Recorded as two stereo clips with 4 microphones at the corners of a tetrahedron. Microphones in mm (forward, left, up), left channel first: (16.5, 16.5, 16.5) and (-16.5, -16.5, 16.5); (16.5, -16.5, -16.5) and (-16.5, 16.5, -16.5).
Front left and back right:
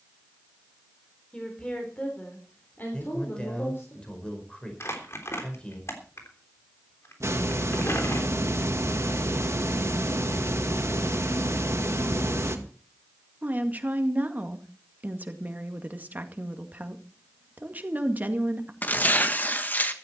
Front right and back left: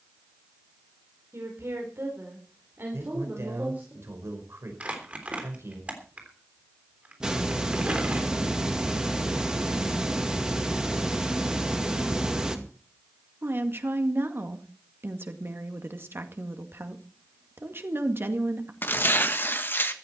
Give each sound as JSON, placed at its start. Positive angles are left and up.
{"t": 1.3, "sound": "a woman speaking", "azimuth_deg": 120, "distance_m": 4.5}
{"t": 2.9, "sound": "a man speaking", "azimuth_deg": 115, "distance_m": 5.0}
{"t": 4.8, "sound": "crumpling", "azimuth_deg": 70, "distance_m": 3.5}
{"t": 7.2, "sound": "a hiss", "azimuth_deg": -155, "distance_m": 2.0}
{"t": 13.4, "sound": "a woman speaking", "azimuth_deg": 170, "distance_m": 2.0}
{"t": 18.8, "sound": "tearing paper", "azimuth_deg": -5, "distance_m": 1.5}